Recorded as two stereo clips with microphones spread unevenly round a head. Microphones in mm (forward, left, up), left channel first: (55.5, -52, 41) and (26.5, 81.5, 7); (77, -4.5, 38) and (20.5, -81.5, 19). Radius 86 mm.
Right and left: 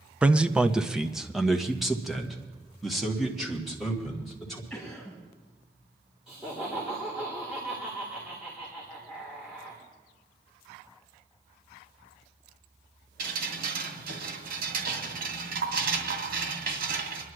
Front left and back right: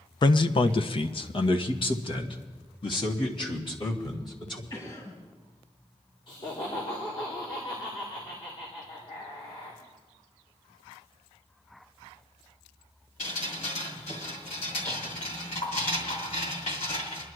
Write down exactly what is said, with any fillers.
Frenzied by defeat and their heaps of dead, the Soviet troops opened a talk.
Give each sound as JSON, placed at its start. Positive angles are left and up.
{"t": 0.2, "sound": "a man speaking", "azimuth_deg": 55, "distance_m": 0.6}
{"t": 4.7, "sound": "a cough", "azimuth_deg": 10, "distance_m": 8.0}
{"t": 6.3, "sound": "laughter", "azimuth_deg": 15, "distance_m": 4.0}
{"t": 13.2, "sound": "dripping", "azimuth_deg": 105, "distance_m": 2.0}